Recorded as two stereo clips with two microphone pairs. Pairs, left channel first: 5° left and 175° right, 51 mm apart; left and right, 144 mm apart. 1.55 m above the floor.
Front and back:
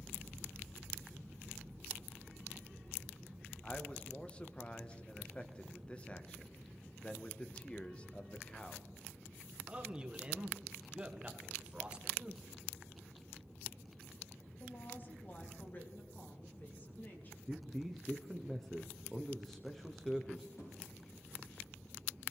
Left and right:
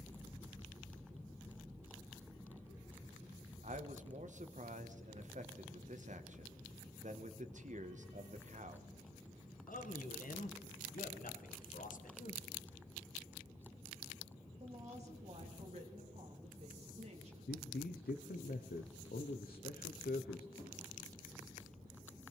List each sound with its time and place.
3.6 s a man speaking: 60° right, 1.0 m
9.7 s a man speaking: 115° left, 1.4 m
14.6 s a woman speaking: 45° right, 2.5 m
17.5 s a man speaking: 95° left, 0.7 m
20.6 s a thud: 35° left, 8 m